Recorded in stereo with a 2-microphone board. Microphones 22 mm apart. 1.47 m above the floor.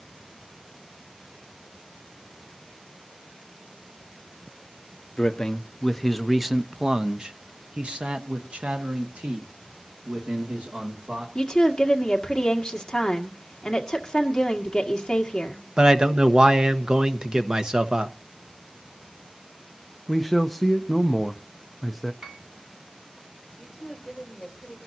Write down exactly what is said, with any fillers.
Dripping with his recent plunge, he sat with chattering teeth within his unfought... You two have given me a pretty anxious time, and it took some doing to get you safe here. But I don't know why I am going to give myself up. We shall see it no more, I said. You two have given me a pretty...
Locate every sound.
5.2 s a man speaking: 30° left (ahead or behind), 1.0 m; by 11.2 s 80° right, 2.5 m
11.3 s a woman speaking: 25° left (ahead or behind), 1.9 m
15.8 s a man speaking: 30° right (ahead or behind), 1.1 m
20.1 s a man speaking: centre (ahead or behind), 0.6 m
22.2 s a piano: 35° right (ahead or behind), 2 m
23.6 s a woman speaking: 10° right (ahead or behind), 5.5 m